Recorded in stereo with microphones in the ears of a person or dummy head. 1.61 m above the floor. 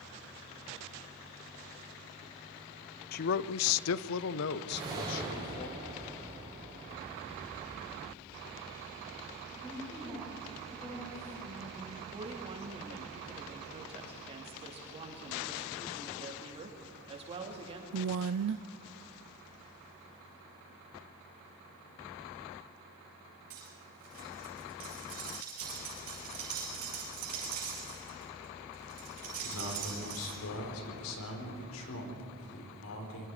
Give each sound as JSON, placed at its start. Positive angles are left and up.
{"t": 3.1, "sound": "a man speaking", "side_deg": 45, "distance_m": 0.5}
{"t": 4.7, "sound": "a whoosh", "side_deg": -25, "distance_m": 8.5}
{"t": 9.6, "sound": "a woman speaking", "side_deg": 5, "distance_m": 6.0}
{"t": 12.1, "sound": "a woman speaking", "side_deg": -30, "distance_m": 2.5}
{"t": 17.9, "sound": "a woman speaking", "side_deg": -65, "distance_m": 0.5}
{"t": 23.5, "sound": "cutlery clinking", "side_deg": -45, "distance_m": 6.0}
{"t": 29.4, "sound": "a man speaking", "side_deg": 85, "distance_m": 4.5}